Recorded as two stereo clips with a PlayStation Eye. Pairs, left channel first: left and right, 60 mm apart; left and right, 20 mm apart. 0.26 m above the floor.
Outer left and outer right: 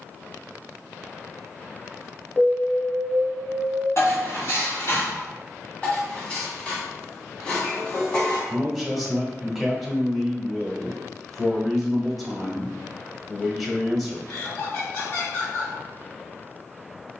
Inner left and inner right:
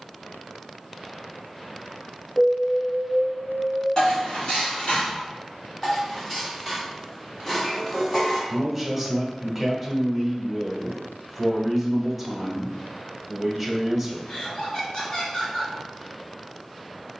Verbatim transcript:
Well, Chestnut and Captain Lee will, for a reasonable time, await your answer.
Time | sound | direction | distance
2.4 | an alarm | centre (ahead or behind) | 1.2 m
4.0 | dishes clattering | 50° left (ahead or behind) | 1.9 m
5.8 | dishes clattering | 20° left (ahead or behind) | 1.3 m
8.5 | a man speaking | centre (ahead or behind) | 1.0 m
14.3 | laughter | 45° left (ahead or behind) | 1.6 m